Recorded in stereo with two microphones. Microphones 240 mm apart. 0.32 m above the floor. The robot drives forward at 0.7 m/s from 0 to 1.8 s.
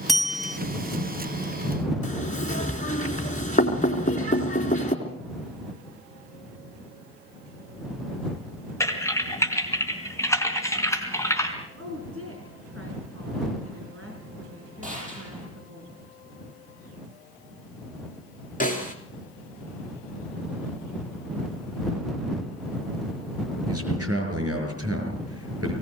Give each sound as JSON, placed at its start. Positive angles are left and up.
{"t": 0.1, "sound": "a bell", "side_deg": 0, "distance_m": 2.5}
{"t": 2.0, "sound": "knocking", "side_deg": 30, "distance_m": 3.5}
{"t": 8.8, "sound": "typing on a keyboard", "side_deg": 10, "distance_m": 3.5}
{"t": 11.8, "sound": "a woman speaking", "side_deg": -65, "distance_m": 4.0}
{"t": 14.8, "sound": "a gunshot", "side_deg": -30, "distance_m": 10.0}
{"t": 18.6, "sound": "a snare drum", "side_deg": 35, "distance_m": 3.0}
{"t": 23.7, "sound": "a man speaking", "side_deg": -75, "distance_m": 5.5}